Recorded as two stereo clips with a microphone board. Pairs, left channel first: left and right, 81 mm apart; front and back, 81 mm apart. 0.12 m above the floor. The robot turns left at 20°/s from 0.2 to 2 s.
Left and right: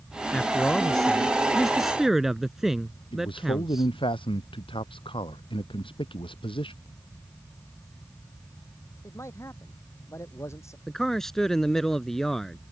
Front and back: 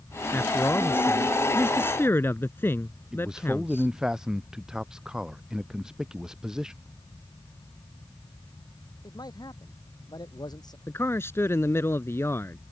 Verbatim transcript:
After all, he said, it is the spirit of the thing that counts. It was folded and fastened to Top's collar in a conspicuous position. It might happen, but it wasn't so. The car stood in the middle of the yard.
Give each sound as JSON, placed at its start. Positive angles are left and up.
{"t": 0.3, "sound": "a man speaking", "azimuth_deg": 25}
{"t": 3.1, "sound": "a man speaking", "azimuth_deg": 95}
{"t": 9.0, "sound": "a man speaking", "azimuth_deg": 35}
{"t": 10.9, "sound": "a man speaking", "azimuth_deg": 10}